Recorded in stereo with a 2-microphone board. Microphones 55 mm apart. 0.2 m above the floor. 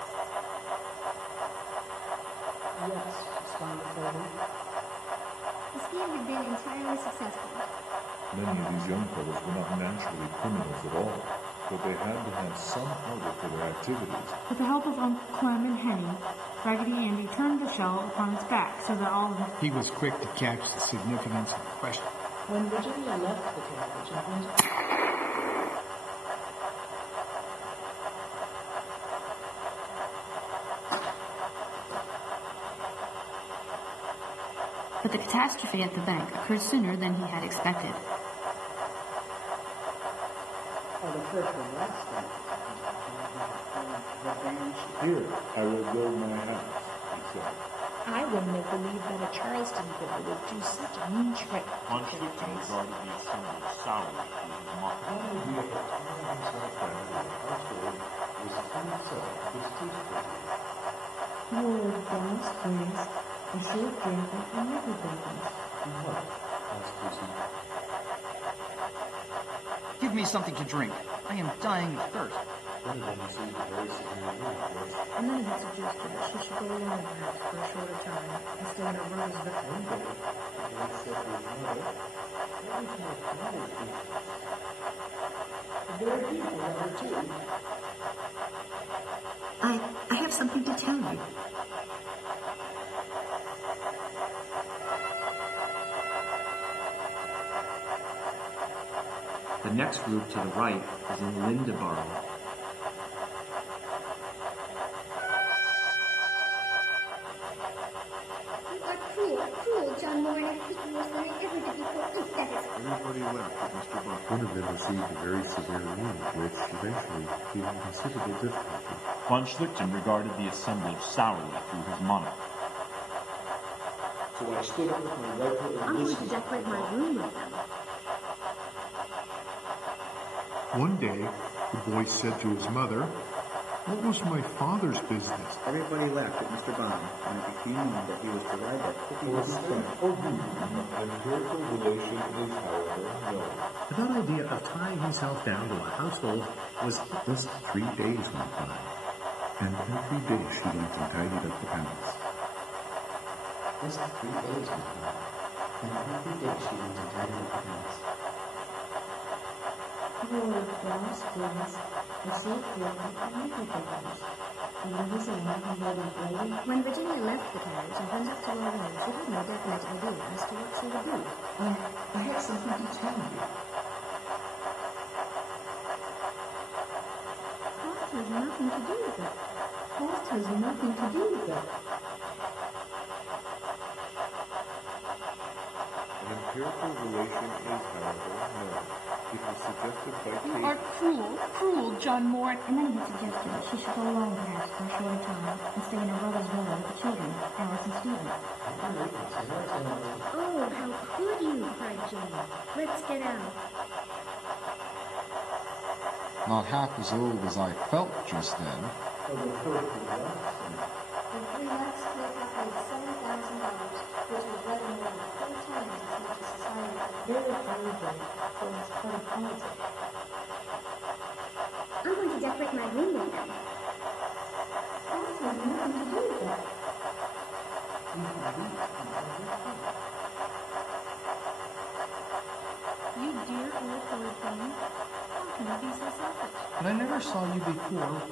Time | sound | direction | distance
2.8 | a woman speaking | 50° right (ahead or behind) | 8.5 m
5.7 | a woman speaking | 40° right (ahead or behind) | 1.8 m
8.3 | a man speaking | 70° right (ahead or behind) | 3.5 m
14.5 | a woman speaking | 45° left (ahead or behind) | 2.0 m
19.6 | a man speaking | 30° left (ahead or behind) | 1.3 m
22.5 | a woman speaking | 20° right (ahead or behind) | 5 m
24.6 | a gunshot | 35° left (ahead or behind) | 0.7 m
30.9 | keys jangling | 45° left (ahead or behind) | 5.5 m
35.0 | a woman speaking | 40° left (ahead or behind) | 1.5 m
41.0 | a man speaking | 25° right (ahead or behind) | 5.5 m
45.0 | a man speaking | 70° right (ahead or behind) | 4 m
48.0 | a woman speaking | 20° right (ahead or behind) | 3.5 m
51.9 | a man speaking | 35° right (ahead or behind) | 1.8 m
55.0 | a man speaking | 35° left (ahead or behind) | 8.5 m
61.5 | a woman speaking | 45° left (ahead or behind) | 4 m
65.8 | a man speaking | 80° left | 6.5 m
70.0 | a man speaking | 20° right (ahead or behind) | 1.2 m
72.8 | a man speaking | 55° left (ahead or behind) | 6 m
75.2 | a woman speaking | 40° right (ahead or behind) | 2.5 m
79.6 | a man speaking | 60° right (ahead or behind) | 5 m
85.9 | a man speaking | 10° right (ahead or behind) | 7 m
89.6 | a woman speaking | 35° right (ahead or behind) | 2.5 m
94.8 | a trumpet | 30° left (ahead or behind) | 9.5 m
99.6 | a man speaking | 25° right (ahead or behind) | 2.5 m
105.2 | a trumpet | 55° left (ahead or behind) | 2.5 m
108.7 | a woman speaking | 65° right (ahead or behind) | 3.5 m
112.8 | a man speaking | 15° left (ahead or behind) | 1.7 m
114.3 | a man speaking | 50° left (ahead or behind) | 2 m
119.3 | a man speaking | 25° left (ahead or behind) | 1.0 m
124.4 | a man speaking | 20° right (ahead or behind) | 6.5 m
125.9 | a woman speaking | 5° right (ahead or behind) | 2.5 m
130.7 | a man speaking | 35° left (ahead or behind) | 1.5 m
135.7 | a man speaking | 60° right (ahead or behind) | 3 m
139.2 | a man speaking | 60° right (ahead or behind) | 7 m
140.9 | a man speaking | 45° right (ahead or behind) | 6 m
143.9 | a man speaking | 50° left (ahead or behind) | 2.5 m
147.3 | a man speaking | 50° right (ahead or behind) | 3 m
153.8 | a man speaking | 10° left (ahead or behind) | 8 m
160.2 | a woman speaking | 65° left (ahead or behind) | 7 m
166.7 | a woman speaking | 60° left (ahead or behind) | 2.5 m
171.6 | a woman speaking | 75° right (ahead or behind) | 5 m
177.8 | a woman speaking | 15° right (ahead or behind) | 2 m
179.9 | a woman speaking | 65° right (ahead or behind) | 3.5 m
186.2 | a man speaking | 55° left (ahead or behind) | 3 m
190.4 | a woman speaking | 35° right (ahead or behind) | 1.1 m
192.7 | a woman speaking | 40° right (ahead or behind) | 2 m
198.6 | a man speaking | 65° left (ahead or behind) | 8.5 m
200.3 | a woman speaking | 10° right (ahead or behind) | 3.5 m
206.5 | a man speaking | 20° right (ahead or behind) | 1.4 m
209.3 | a man speaking | 40° right (ahead or behind) | 9 m
211.3 | a woman speaking | 65° left (ahead or behind) | 8.5 m
217.2 | a woman speaking | 60° right (ahead or behind) | 5.5 m
222.0 | a woman speaking | 60° left (ahead or behind) | 4 m
225.1 | a woman speaking | 50° left (ahead or behind) | 7 m
228.1 | a woman speaking | 65° left (ahead or behind) | 7 m
233.2 | a woman speaking | 25° right (ahead or behind) | 1.9 m
236.8 | a man speaking | 10° right (ahead or behind) | 1.6 m